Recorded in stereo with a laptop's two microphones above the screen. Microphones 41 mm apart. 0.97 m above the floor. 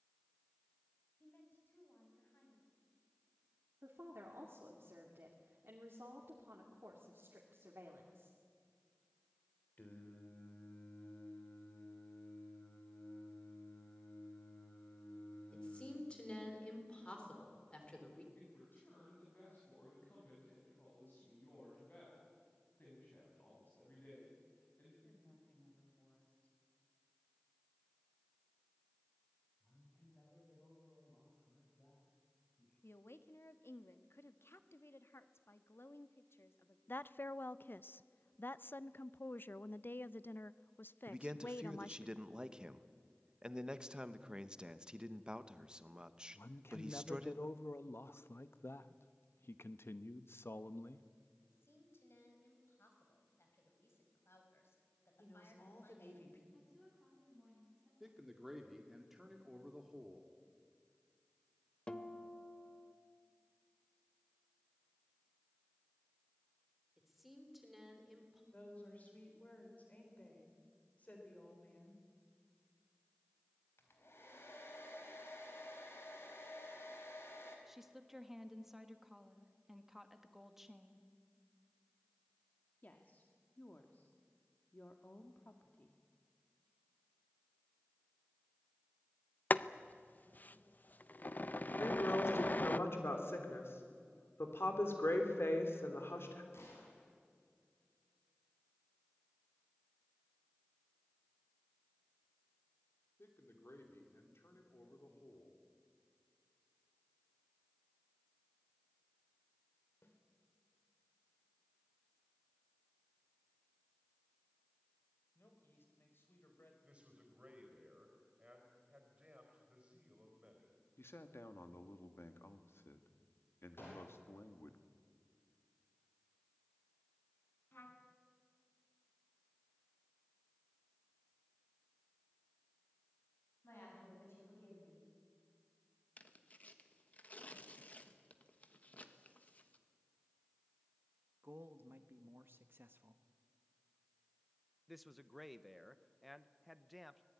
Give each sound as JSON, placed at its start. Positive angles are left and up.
{"t": 1.2, "sound": "a woman speaking", "side_deg": 55, "distance_m": 7.0}
{"t": 3.8, "sound": "a woman speaking", "side_deg": -70, "distance_m": 2.5}
{"t": 9.8, "sound": "singing", "side_deg": 45, "distance_m": 3.5}
{"t": 15.5, "sound": "a woman speaking", "side_deg": 25, "distance_m": 4.0}
{"t": 18.3, "sound": "a man speaking", "side_deg": 50, "distance_m": 7.5}
{"t": 25.0, "sound": "a woman speaking", "side_deg": 35, "distance_m": 6.5}
{"t": 29.6, "sound": "a man speaking", "side_deg": 30, "distance_m": 8.0}
{"t": 32.8, "sound": "a woman speaking", "side_deg": 80, "distance_m": 1.3}
{"t": 36.9, "sound": "a woman speaking", "side_deg": 55, "distance_m": 0.5}
{"t": 41.1, "sound": "a man speaking", "side_deg": -20, "distance_m": 0.9}
{"t": 46.3, "sound": "a man speaking", "side_deg": 70, "distance_m": 0.9}
{"t": 51.4, "sound": "a woman speaking", "side_deg": 70, "distance_m": 5.0}
{"t": 55.2, "sound": "a woman speaking", "side_deg": 65, "distance_m": 4.0}
{"t": 56.5, "sound": "a woman speaking", "side_deg": 5, "distance_m": 9.5}
{"t": 58.0, "sound": "a man speaking", "side_deg": -5, "distance_m": 2.5}
{"t": 61.9, "sound": "a guitar", "side_deg": 25, "distance_m": 1.0}
{"t": 67.0, "sound": "a woman speaking", "side_deg": -5, "distance_m": 3.5}
{"t": 68.5, "sound": "a woman speaking", "side_deg": 35, "distance_m": 4.5}
{"t": 73.8, "sound": "a hair dryer", "side_deg": 75, "distance_m": 4.0}
{"t": 77.7, "sound": "a woman speaking", "side_deg": -10, "distance_m": 1.5}
{"t": 82.8, "sound": "a woman speaking", "side_deg": 45, "distance_m": 1.7}
{"t": 89.5, "sound": "boiling", "side_deg": 45, "distance_m": 0.7}
{"t": 91.8, "sound": "a woman speaking", "side_deg": 70, "distance_m": 3.5}
{"t": 96.5, "sound": "a gunshot", "side_deg": 90, "distance_m": 6.0}
{"t": 103.2, "sound": "a man speaking", "side_deg": 75, "distance_m": 3.5}
{"t": 110.0, "sound": "a snare drum", "side_deg": 70, "distance_m": 4.0}
{"t": 115.3, "sound": "a man speaking", "side_deg": 60, "distance_m": 6.0}
{"t": 116.8, "sound": "a man speaking", "side_deg": -30, "distance_m": 4.5}
{"t": 121.0, "sound": "a man speaking", "side_deg": 75, "distance_m": 1.7}
{"t": 123.8, "sound": "a gunshot", "side_deg": 55, "distance_m": 5.5}
{"t": 127.7, "sound": "a trumpet", "side_deg": 60, "distance_m": 2.0}
{"t": 133.6, "sound": "a woman speaking", "side_deg": 70, "distance_m": 8.5}
{"t": 136.2, "sound": "tearing paper", "side_deg": 35, "distance_m": 1.3}
{"t": 141.4, "sound": "a man speaking", "side_deg": -60, "distance_m": 1.2}
{"t": 144.9, "sound": "a man speaking", "side_deg": 0, "distance_m": 0.6}